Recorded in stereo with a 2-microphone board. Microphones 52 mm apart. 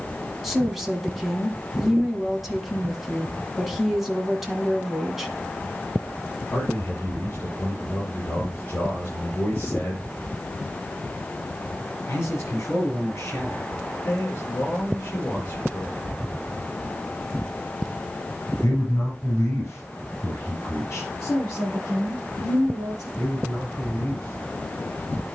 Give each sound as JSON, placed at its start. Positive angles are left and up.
{"t": 0.4, "sound": "a woman speaking", "side_deg": -5, "distance_m": 1.8}
{"t": 6.5, "sound": "a man speaking", "side_deg": 40, "distance_m": 6.5}
{"t": 12.1, "sound": "a man speaking", "side_deg": 55, "distance_m": 6.0}
{"t": 14.1, "sound": "a man speaking", "side_deg": 40, "distance_m": 5.0}
{"t": 18.6, "sound": "a man speaking", "side_deg": 55, "distance_m": 4.0}
{"t": 21.2, "sound": "a woman speaking", "side_deg": 60, "distance_m": 6.5}
{"t": 23.2, "sound": "a man speaking", "side_deg": 60, "distance_m": 7.0}